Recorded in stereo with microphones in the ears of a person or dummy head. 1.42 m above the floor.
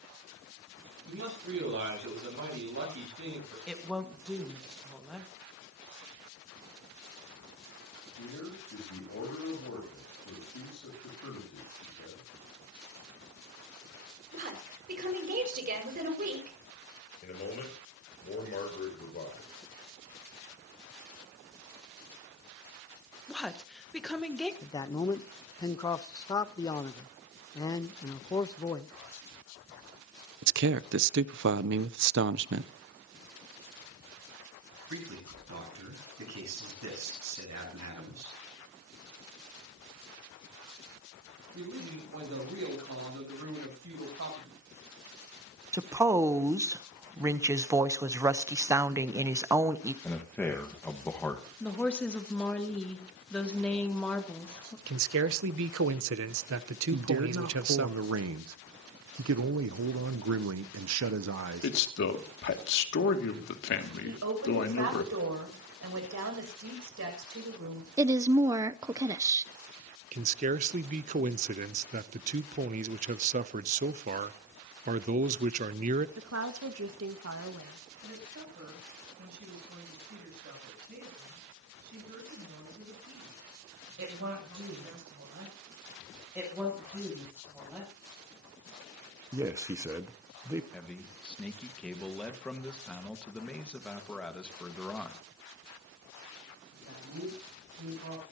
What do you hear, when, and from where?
1.1 s a man speaking: 70° right (ahead or behind), 9 m
3.7 s a woman speaking: 5° right (ahead or behind), 1.8 m
8.2 s a man speaking: 80° left, 8 m
14.3 s a woman speaking: 50° right (ahead or behind), 5.5 m
17.2 s a man speaking: 50° left (ahead or behind), 6 m
23.3 s a woman speaking: centre (ahead or behind), 1.3 m
24.6 s a man speaking: 20° left (ahead or behind), 0.9 m
30.4 s a man speaking: 65° right (ahead or behind), 0.6 m
34.9 s a man speaking: 85° right, 10 m
41.5 s a man speaking: 75° right (ahead or behind), 8.5 m
45.7 s a woman speaking: 15° right (ahead or behind), 0.9 m
50.0 s a man speaking: 10° left (ahead or behind), 1.6 m
51.6 s a woman speaking: 5° left (ahead or behind), 2.5 m
54.9 s a man speaking: 70° right (ahead or behind), 0.9 m
56.9 s a man speaking: 75° right (ahead or behind), 0.7 m
61.6 s a man speaking: 65° left (ahead or behind), 2.5 m
64.0 s a woman speaking: 80° right, 7 m
68.0 s a woman speaking: 20° right (ahead or behind), 0.6 m
70.1 s a man speaking: 40° right (ahead or behind), 0.6 m
76.2 s a woman speaking: 85° right, 1.7 m
78.0 s a woman speaking: 55° right (ahead or behind), 9.5 m
84.0 s a woman speaking: 70° right (ahead or behind), 8 m
86.3 s a woman speaking: 10° right (ahead or behind), 8.5 m
89.3 s a man speaking: 15° right (ahead or behind), 0.8 m
90.7 s a man speaking: 5° left (ahead or behind), 1.6 m
96.7 s a man speaking: 65° right (ahead or behind), 8 m